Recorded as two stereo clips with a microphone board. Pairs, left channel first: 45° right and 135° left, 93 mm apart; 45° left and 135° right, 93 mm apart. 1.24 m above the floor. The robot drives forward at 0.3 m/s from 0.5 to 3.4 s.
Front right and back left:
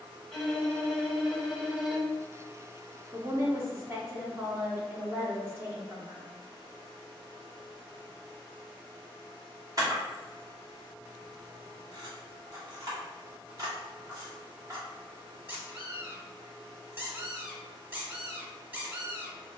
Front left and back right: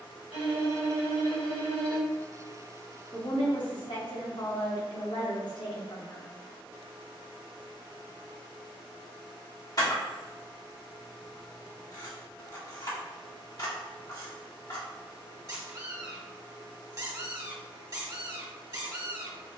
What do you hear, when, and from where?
0.3 s a violin: 45° left, 1.5 m; by 2.2 s 60° left, 1.2 m
3.1 s a woman speaking: 75° left, 1.4 m
9.8 s a camera shutter: 85° left, 1.7 m
15.5 s a squeak: 165° right, 1.6 m